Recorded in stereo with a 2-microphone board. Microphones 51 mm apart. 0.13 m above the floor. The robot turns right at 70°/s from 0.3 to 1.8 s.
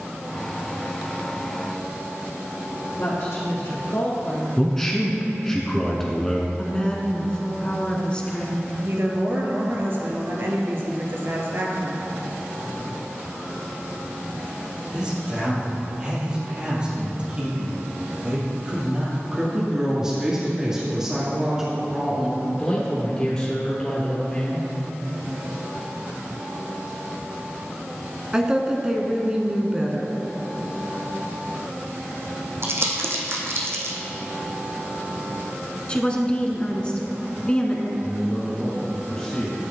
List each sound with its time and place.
3.0 s a woman speaking: 60° left (ahead or behind), 2 m
4.6 s a man speaking: 10° left (ahead or behind), 1.1 m
6.6 s a woman speaking: 20° left (ahead or behind), 1.2 m
8.8 s a woman speaking: 50° right (ahead or behind), 1.9 m
14.9 s a man speaking: 20° right (ahead or behind), 3 m
19.3 s a woman speaking: 15° right (ahead or behind), 1.9 m
22.6 s a man speaking: 20° left (ahead or behind), 1.9 m
28.3 s a woman speaking: 15° right (ahead or behind), 1.1 m
32.6 s crumpling: 55° right (ahead or behind), 1.4 m
35.9 s a woman speaking: 20° left (ahead or behind), 1.1 m
38.0 s a man speaking: 15° left (ahead or behind), 1.9 m